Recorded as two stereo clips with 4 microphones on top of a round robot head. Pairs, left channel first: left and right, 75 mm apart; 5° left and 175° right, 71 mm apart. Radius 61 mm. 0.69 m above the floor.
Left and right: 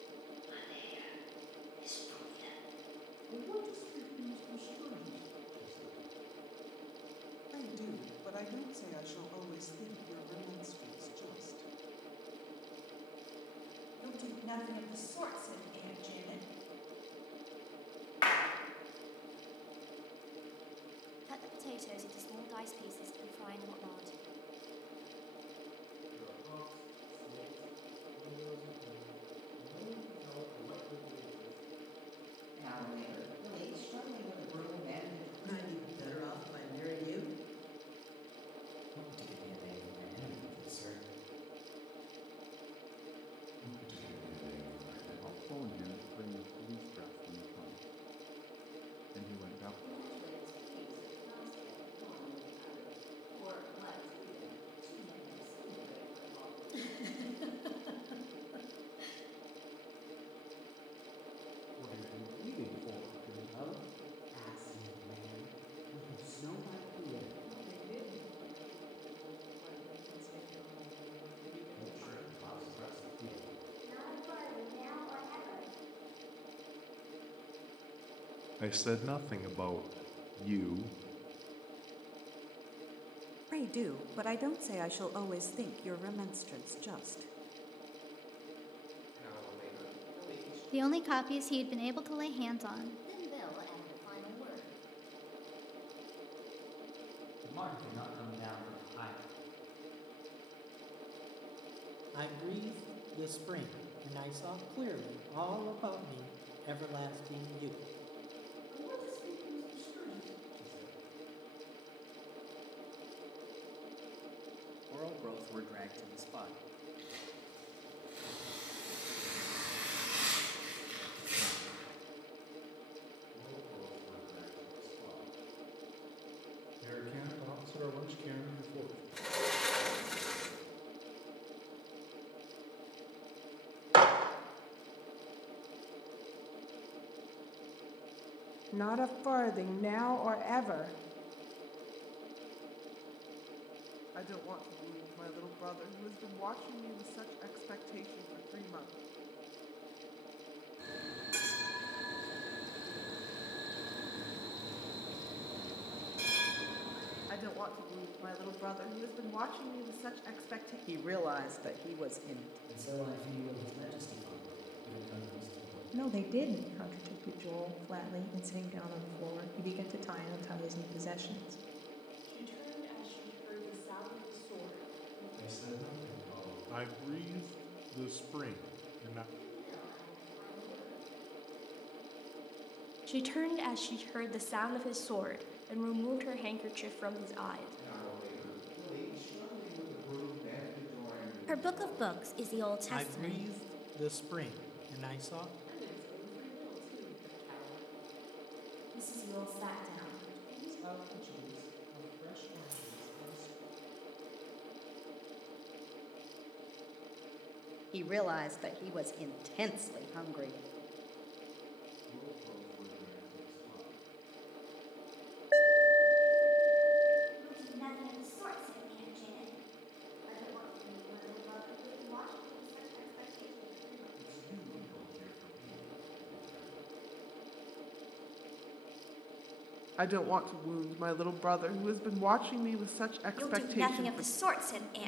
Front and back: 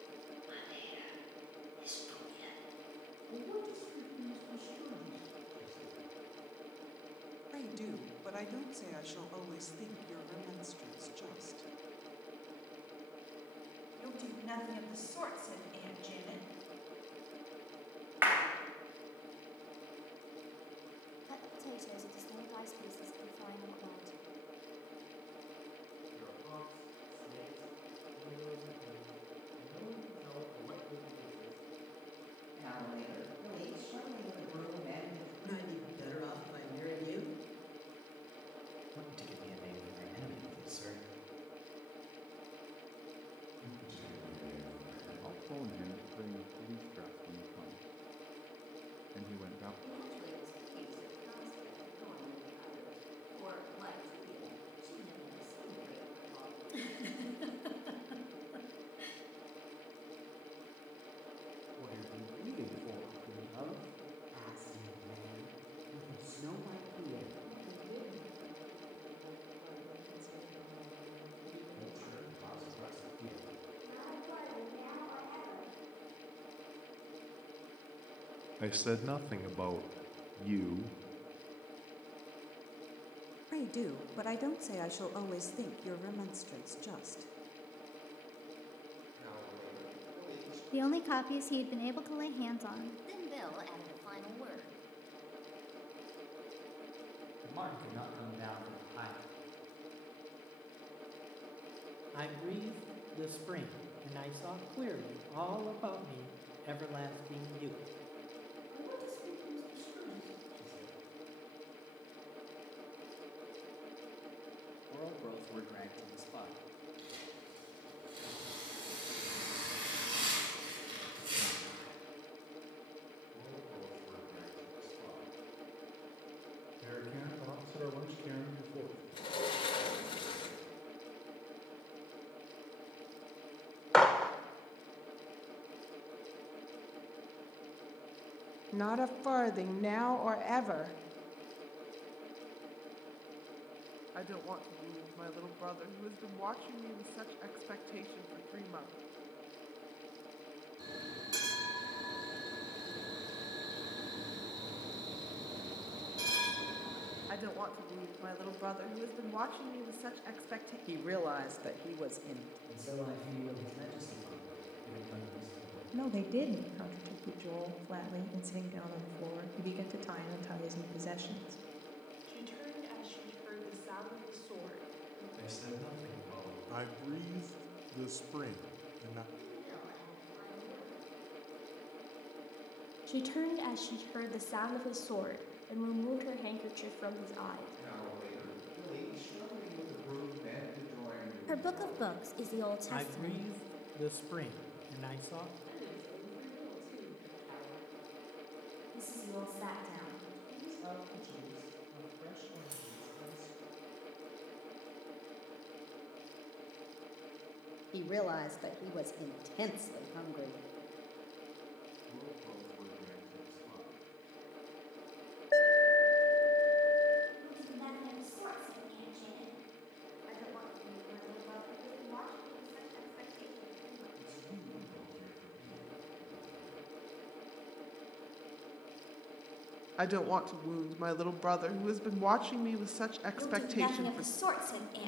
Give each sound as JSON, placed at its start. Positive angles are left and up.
{"t": 0.5, "sound": "whispering", "azimuth_deg": 120, "distance_m": 8.5}
{"t": 3.3, "sound": "a man speaking", "azimuth_deg": -135, "distance_m": 4.5}
{"t": 7.5, "sound": "a woman speaking", "azimuth_deg": 95, "distance_m": 1.5}
{"t": 14.0, "sound": "a woman speaking", "azimuth_deg": 85, "distance_m": 3.5}
{"t": 18.2, "sound": "a clap", "azimuth_deg": 130, "distance_m": 3.0}
{"t": 21.3, "sound": "a woman speaking", "azimuth_deg": 0, "distance_m": 1.4}
{"t": 26.1, "sound": "a man speaking", "azimuth_deg": 75, "distance_m": 7.0}
{"t": 32.6, "sound": "a man speaking", "azimuth_deg": -105, "distance_m": 4.0}
{"t": 35.4, "sound": "a man speaking", "azimuth_deg": 60, "distance_m": 2.5}
{"t": 39.0, "sound": "a man speaking", "azimuth_deg": 110, "distance_m": 3.5}
{"t": 43.6, "sound": "a man speaking", "azimuth_deg": -110, "distance_m": 4.5}
{"t": 45.2, "sound": "a man speaking", "azimuth_deg": 125, "distance_m": 0.7}
{"t": 49.8, "sound": "a woman speaking", "azimuth_deg": 105, "distance_m": 6.0}
{"t": 56.6, "sound": "a giggle", "azimuth_deg": 70, "distance_m": 1.7}
{"t": 61.8, "sound": "a woman speaking", "azimuth_deg": 140, "distance_m": 1.4}
{"t": 67.5, "sound": "a woman speaking", "azimuth_deg": 175, "distance_m": 1.8}
{"t": 71.8, "sound": "a man speaking", "azimuth_deg": 150, "distance_m": 5.0}
{"t": 73.8, "sound": "a woman speaking", "azimuth_deg": -150, "distance_m": 7.0}
{"t": 78.6, "sound": "a man speaking", "azimuth_deg": -140, "distance_m": 0.6}
{"t": 83.5, "sound": "a woman speaking", "azimuth_deg": -30, "distance_m": 0.8}
{"t": 89.2, "sound": "a man speaking", "azimuth_deg": 155, "distance_m": 3.0}
{"t": 90.7, "sound": "a woman speaking", "azimuth_deg": -5, "distance_m": 0.6}
{"t": 93.1, "sound": "a woman speaking", "azimuth_deg": 100, "distance_m": 1.5}
{"t": 97.4, "sound": "a man speaking", "azimuth_deg": 130, "distance_m": 4.0}
{"t": 102.1, "sound": "a man speaking", "azimuth_deg": -100, "distance_m": 1.1}
{"t": 108.7, "sound": "a man speaking", "azimuth_deg": 150, "distance_m": 6.5}
{"t": 114.9, "sound": "a man speaking", "azimuth_deg": -40, "distance_m": 1.1}
{"t": 117.0, "sound": "tearing paper", "azimuth_deg": -165, "distance_m": 6.5}
{"t": 123.3, "sound": "a man speaking", "azimuth_deg": 110, "distance_m": 6.5}
{"t": 126.8, "sound": "a man speaking", "azimuth_deg": -105, "distance_m": 2.0}
{"t": 129.1, "sound": "a sliding door", "azimuth_deg": 5, "distance_m": 1.0}
{"t": 133.9, "sound": "a gunshot", "azimuth_deg": -80, "distance_m": 0.6}
{"t": 138.7, "sound": "a woman speaking", "azimuth_deg": 80, "distance_m": 0.7}
{"t": 144.2, "sound": "a woman speaking", "azimuth_deg": 130, "distance_m": 0.7}
{"t": 150.8, "sound": "a bell", "azimuth_deg": -145, "distance_m": 1.9}
{"t": 157.3, "sound": "a woman speaking", "azimuth_deg": 140, "distance_m": 1.2}
{"t": 160.9, "sound": "a woman speaking", "azimuth_deg": -130, "distance_m": 0.9}
{"t": 162.7, "sound": "a man speaking", "azimuth_deg": -90, "distance_m": 3.5}
{"t": 165.9, "sound": "a woman speaking", "azimuth_deg": -130, "distance_m": 1.1}
{"t": 172.3, "sound": "a woman speaking", "azimuth_deg": 115, "distance_m": 2.5}
{"t": 175.4, "sound": "a man speaking", "azimuth_deg": 100, "distance_m": 5.0}
{"t": 176.7, "sound": "a man speaking", "azimuth_deg": -155, "distance_m": 0.8}
{"t": 179.3, "sound": "a woman speaking", "azimuth_deg": 115, "distance_m": 8.0}
{"t": 183.1, "sound": "a woman speaking", "azimuth_deg": 5, "distance_m": 0.9}
{"t": 187.8, "sound": "a man speaking", "azimuth_deg": 110, "distance_m": 7.5}
{"t": 191.5, "sound": "a woman speaking", "azimuth_deg": 0, "distance_m": 0.7}
{"t": 192.9, "sound": "a man speaking", "azimuth_deg": 10, "distance_m": 0.9}
{"t": 195.7, "sound": "a woman speaking", "azimuth_deg": -120, "distance_m": 2.5}
{"t": 198.9, "sound": "a woman speaking", "azimuth_deg": -110, "distance_m": 3.0}
{"t": 200.3, "sound": "a woman speaking", "azimuth_deg": -110, "distance_m": 3.5}
{"t": 202.6, "sound": "a camera shutter", "azimuth_deg": -140, "distance_m": 2.5}
{"t": 207.9, "sound": "a woman speaking", "azimuth_deg": -10, "distance_m": 0.9}
{"t": 212.1, "sound": "a man speaking", "azimuth_deg": 80, "distance_m": 7.0}
{"t": 215.5, "sound": "an alarm", "azimuth_deg": -35, "distance_m": 0.9}
{"t": 217.4, "sound": "a woman speaking", "azimuth_deg": 160, "distance_m": 5.0}
{"t": 220.3, "sound": "a woman speaking", "azimuth_deg": -70, "distance_m": 3.5}
{"t": 224.2, "sound": "a man speaking", "azimuth_deg": -160, "distance_m": 5.5}
{"t": 230.0, "sound": "a woman speaking", "azimuth_deg": -110, "distance_m": 0.6}
{"t": 233.4, "sound": "a woman speaking", "azimuth_deg": 0, "distance_m": 1.5}